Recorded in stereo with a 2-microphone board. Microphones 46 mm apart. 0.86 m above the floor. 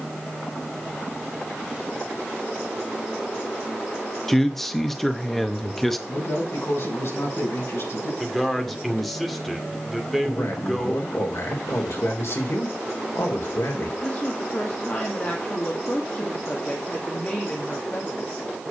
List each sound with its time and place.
4.3 s a man speaking: 5° left (ahead or behind), 0.9 m
6.1 s a man speaking: 70° left (ahead or behind), 6.5 m
8.2 s a man speaking: 5° left (ahead or behind), 2.5 m
10.2 s a man speaking: 70° left (ahead or behind), 4 m
14.0 s a woman speaking: 35° left (ahead or behind), 1.9 m